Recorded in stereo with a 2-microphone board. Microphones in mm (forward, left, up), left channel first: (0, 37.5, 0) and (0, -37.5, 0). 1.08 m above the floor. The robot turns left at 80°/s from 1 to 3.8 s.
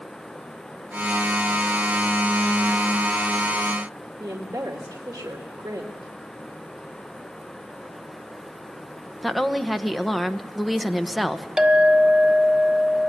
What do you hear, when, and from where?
4.2 s a woman speaking: 40° right (ahead or behind), 2 m
9.2 s a woman speaking: centre (ahead or behind), 1.0 m
11.6 s a clink: 10° right (ahead or behind), 1.5 m